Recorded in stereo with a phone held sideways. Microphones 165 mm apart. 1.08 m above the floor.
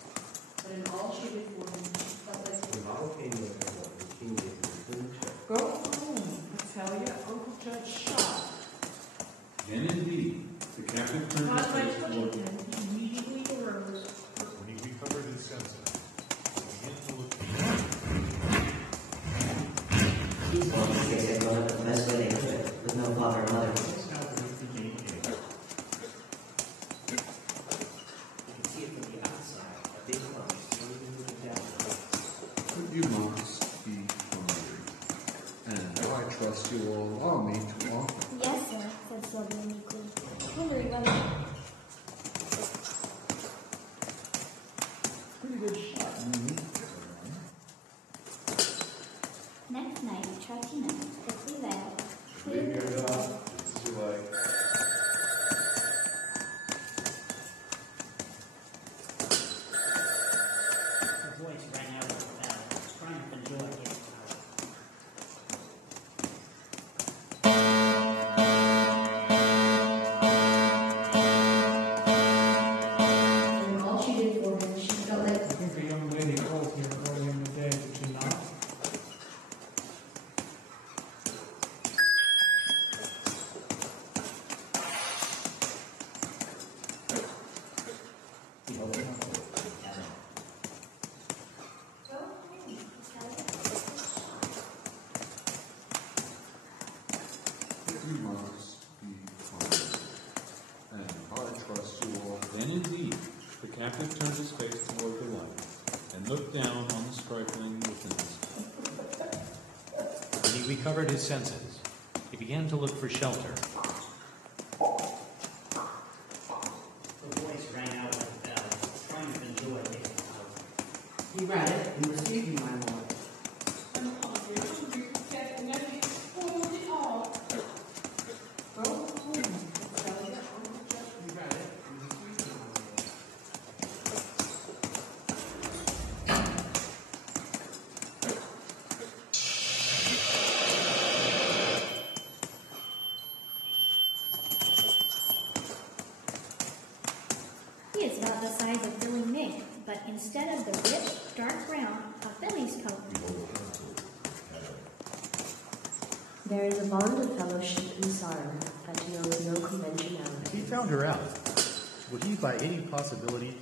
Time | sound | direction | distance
0.6 | a woman speaking | 40° right (ahead or behind) | 2.5 m
2.7 | a man speaking | 55° right (ahead or behind) | 2 m
5.5 | a woman speaking | 15° right (ahead or behind) | 1.6 m
9.6 | a man speaking | 55° right (ahead or behind) | 1.9 m
11.3 | a woman speaking | 80° right | 1.4 m
14.6 | a man speaking | 15° right (ahead or behind) | 1.0 m
17.4 | a zipper | 15° right (ahead or behind) | 0.8 m
20.5 | a man speaking | 75° right (ahead or behind) | 3.5 m
23.9 | a man speaking | 60° left (ahead or behind) | 1.8 m
28.5 | a man speaking | 55° right (ahead or behind) | 1.4 m
32.8 | a man speaking | 70° left (ahead or behind) | 0.7 m
38.3 | a woman speaking | 30° left (ahead or behind) | 0.7 m
40.2 | a sliding door | 60° left (ahead or behind) | 1.8 m
45.4 | a man speaking | 45° right (ahead or behind) | 0.6 m
49.7 | a woman speaking | centre (ahead or behind) | 1.7 m
52.3 | a man speaking | 5° right (ahead or behind) | 2 m
54.3 | a phone ringing | 25° right (ahead or behind) | 1.8 m
61.2 | a man speaking | 40° left (ahead or behind) | 0.8 m
67.5 | a fire alarm | 40° right (ahead or behind) | 1.6 m
73.5 | a woman speaking | 80° right | 4 m
75.4 | a woman speaking | 50° left (ahead or behind) | 0.8 m
82.0 | an alarm | 20° left (ahead or behind) | 3 m
84.8 | a dropped coin | 75° right (ahead or behind) | 3 m
88.7 | a man speaking | 60° left (ahead or behind) | 1.4 m
92.1 | a woman speaking | 80° right | 3.5 m
97.9 | a man speaking | 25° left (ahead or behind) | 0.9 m
102.5 | a man speaking | 30° right (ahead or behind) | 0.7 m
108.6 | laughter | 50° right (ahead or behind) | 1.1 m
110.4 | a man speaking | 5° right (ahead or behind) | 0.7 m
113.8 | a pop | 75° right (ahead or behind) | 2.5 m
117.2 | a man speaking | 75° right (ahead or behind) | 3 m
121.3 | a woman speaking | 25° right (ahead or behind) | 2.5 m
123.9 | a woman speaking | 35° right (ahead or behind) | 2.5 m
128.8 | a woman speaking | 20° left (ahead or behind) | 2.0 m
131.2 | a woman speaking | 80° right | 4 m
135.4 | a sliding door | 80° right | 3 m
139.3 | a hiss | 10° left (ahead or behind) | 1.6 m
141.9 | an explosion | 75° right (ahead or behind) | 0.7 m
147.9 | a woman speaking | 55° right (ahead or behind) | 0.8 m
153.1 | a man speaking | 75° left (ahead or behind) | 1.5 m
156.4 | a woman speaking | 10° left (ahead or behind) | 1.1 m
160.4 | a man speaking | 15° left (ahead or behind) | 0.6 m